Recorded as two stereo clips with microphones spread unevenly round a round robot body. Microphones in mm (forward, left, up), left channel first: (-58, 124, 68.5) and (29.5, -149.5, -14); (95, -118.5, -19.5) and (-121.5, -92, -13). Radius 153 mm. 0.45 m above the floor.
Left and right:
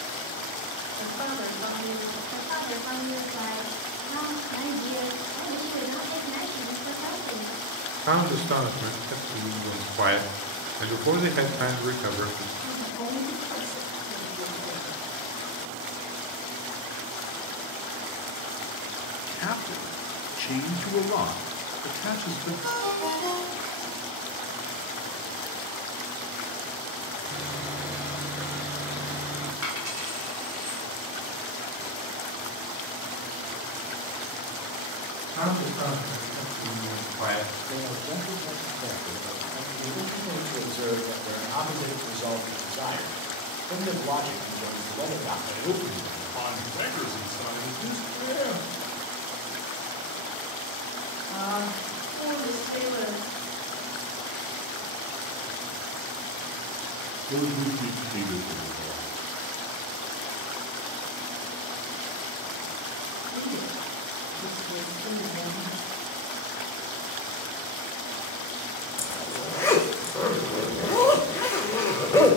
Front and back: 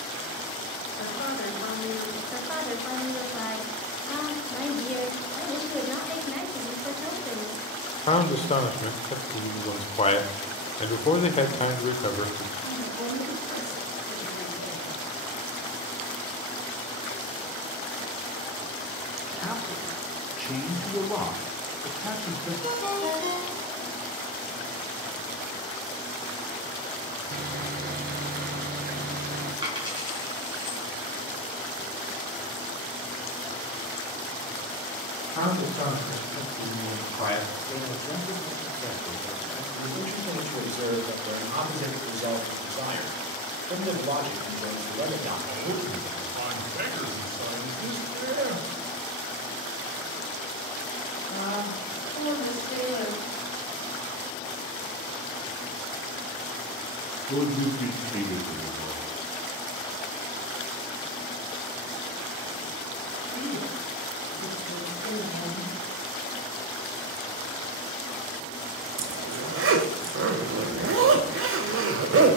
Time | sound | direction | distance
1.0 | a woman speaking | 25° right | 2 m
2.3 | a woman speaking | 95° right | 2.5 m
8.1 | a man speaking | 60° right | 1.0 m
12.6 | a woman speaking | 80° right | 5 m
19.3 | a man speaking | 80° left | 0.8 m
22.6 | a ringtone | 95° right | 4.5 m
27.3 | sawing | 145° right | 0.9 m
29.6 | a dropped coin | 115° right | 5 m
35.4 | a man speaking | 80° right | 4.5 m
37.7 | a man speaking | 70° right | 1.0 m
39.7 | a man speaking | 130° right | 2 m
45.5 | a man speaking | 170° right | 1.7 m
51.3 | a woman speaking | 65° right | 3.5 m
57.3 | a man speaking | 110° right | 4.5 m
63.3 | a woman speaking | 70° right | 4 m
69.0 | a zipper | 165° right | 1.1 m